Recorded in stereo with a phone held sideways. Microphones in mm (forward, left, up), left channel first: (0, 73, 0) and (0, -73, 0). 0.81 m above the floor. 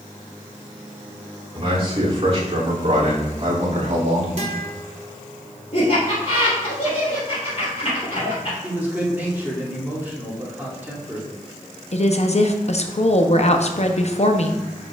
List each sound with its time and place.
1.5 s a man speaking: 40° right (ahead or behind), 3 m; by 4.3 s 60° right (ahead or behind), 1.7 m
4.4 s a guitar: 55° right (ahead or behind), 3 m
5.7 s laughter: 45° left (ahead or behind), 3 m
8.6 s a man speaking: 15° right (ahead or behind), 2.5 m
11.9 s a woman speaking: 50° left (ahead or behind), 0.7 m